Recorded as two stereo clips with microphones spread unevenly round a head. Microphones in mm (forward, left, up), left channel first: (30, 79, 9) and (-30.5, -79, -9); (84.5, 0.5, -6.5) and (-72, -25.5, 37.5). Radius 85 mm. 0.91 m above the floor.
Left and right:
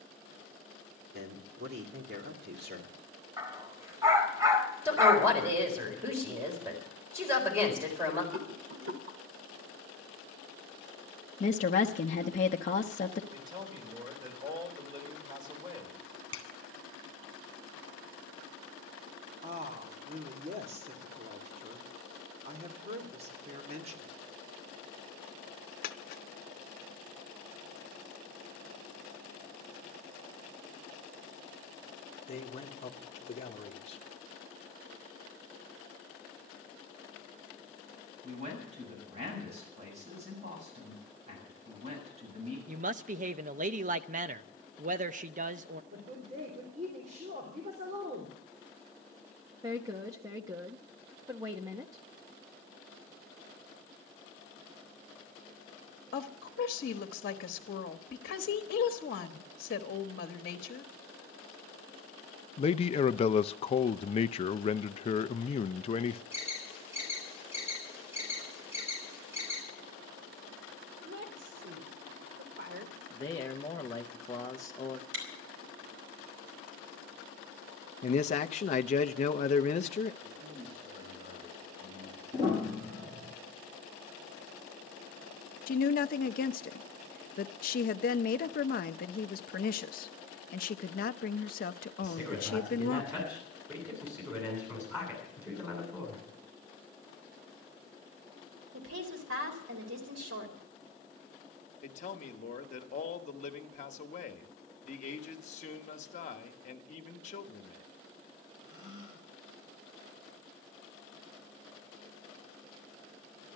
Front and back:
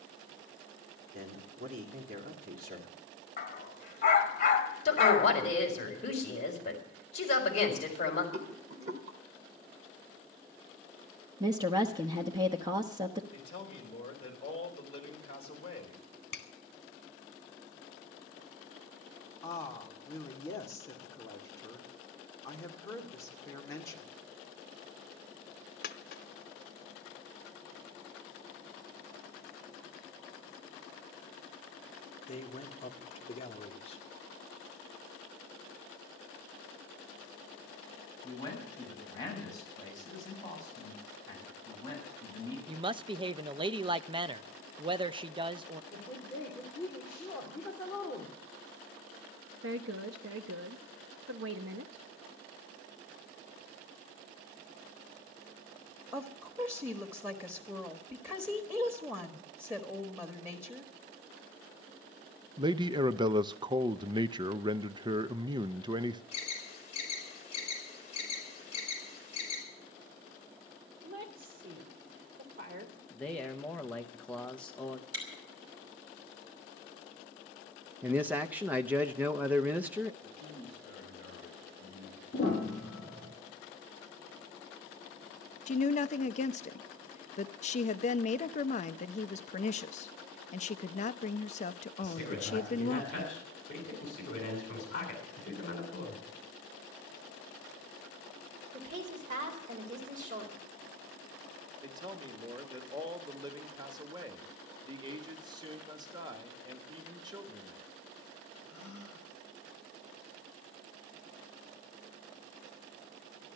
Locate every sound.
1.1 s a man speaking: 130° right, 3 m
3.4 s a dog barking: 40° right, 1.6 m
4.8 s a woman speaking: 35° right, 4.5 m
8.3 s a rattle: 125° right, 1.8 m
11.4 s a woman speaking: 120° left, 0.9 m
13.3 s a man speaking: 45° right, 4.5 m
16.3 s a finger snap: 5° left, 2 m
19.4 s a woman speaking: 60° right, 2.5 m
25.8 s a dropped coin: 45° left, 1.0 m
32.3 s a man speaking: 20° left, 1.3 m
38.2 s a man speaking: 60° right, 7.5 m
42.7 s a woman speaking: 105° right, 0.6 m
45.9 s a woman speaking: 65° right, 3.5 m
49.6 s a woman speaking: straight behind, 0.7 m
56.1 s a woman speaking: 110° left, 1.3 m
62.6 s a man speaking: 120° left, 0.5 m
66.3 s an alarm: 35° right, 5.5 m
71.0 s a woman speaking: 140° right, 2.5 m
73.1 s a man speaking: 15° left, 0.9 m
75.1 s chewing: 105° right, 5 m
78.0 s a man speaking: 95° left, 0.6 m
80.2 s a man speaking: 55° right, 9 m
82.3 s a piano: 45° right, 7 m
85.7 s a woman speaking: 30° left, 0.7 m
92.0 s a man speaking: 35° right, 8.5 m
98.7 s a woman speaking: 125° right, 3.5 m
101.8 s a man speaking: 120° left, 1.4 m
108.6 s a gasp: 45° right, 8 m